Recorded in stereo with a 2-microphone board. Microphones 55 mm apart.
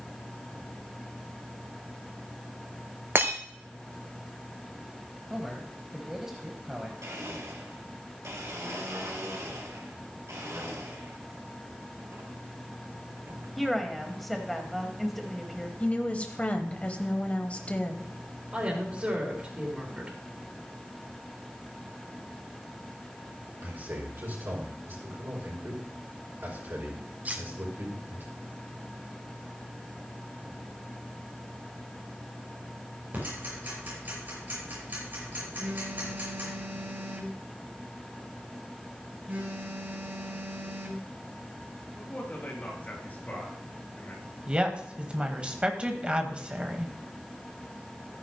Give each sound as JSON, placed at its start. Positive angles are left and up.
{"t": 3.1, "sound": "breaking glass", "side_deg": -45, "distance_m": 1.2}
{"t": 5.3, "sound": "a man speaking", "side_deg": -10, "distance_m": 1.3}
{"t": 7.0, "sound": "a blender", "side_deg": -70, "distance_m": 4.0}
{"t": 13.6, "sound": "a woman speaking", "side_deg": 0, "distance_m": 1.5}
{"t": 15.8, "sound": "a woman speaking", "side_deg": 25, "distance_m": 1.1}
{"t": 18.5, "sound": "a woman speaking", "side_deg": -25, "distance_m": 4.0}
{"t": 23.6, "sound": "a man speaking", "side_deg": -50, "distance_m": 5.0}
{"t": 27.2, "sound": "cutlery clinking", "side_deg": -30, "distance_m": 1.2}
{"t": 33.1, "sound": "ticking", "side_deg": -35, "distance_m": 5.5}
{"t": 35.6, "sound": "a phone buzzing", "side_deg": -35, "distance_m": 2.5}
{"t": 42.0, "sound": "a man speaking", "side_deg": 30, "distance_m": 3.0}
{"t": 44.5, "sound": "a woman speaking", "side_deg": -20, "distance_m": 1.4}